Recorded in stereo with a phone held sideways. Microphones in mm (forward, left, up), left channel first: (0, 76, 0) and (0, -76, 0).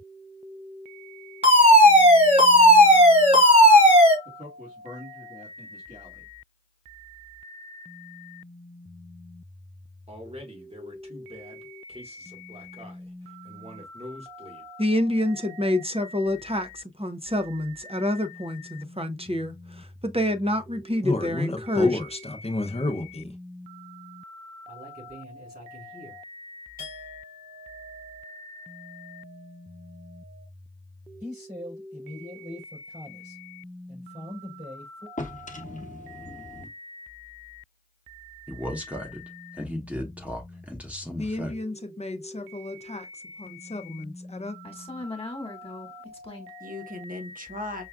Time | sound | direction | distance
1.4 | a fire alarm | 45° right (ahead or behind) | 1.7 m
4.2 | a man speaking | 65° right (ahead or behind) | 1.5 m
10.1 | a man speaking | 40° right (ahead or behind) | 1.4 m
14.8 | a woman speaking | 40° right (ahead or behind) | 0.5 m
21.0 | a man speaking | 45° left (ahead or behind) | 0.6 m
24.7 | a man speaking | 80° right | 4 m
26.8 | a clink | 85° right | 3.5 m
31.2 | a man speaking | 75° right (ahead or behind) | 3.5 m
35.2 | a drawer | 60° left (ahead or behind) | 0.7 m
38.5 | a man speaking | 10° right (ahead or behind) | 0.9 m
41.2 | a woman speaking | 45° left (ahead or behind) | 0.5 m
44.6 | a woman speaking | 40° left (ahead or behind) | 1.2 m
46.6 | a woman speaking | 65° right (ahead or behind) | 0.9 m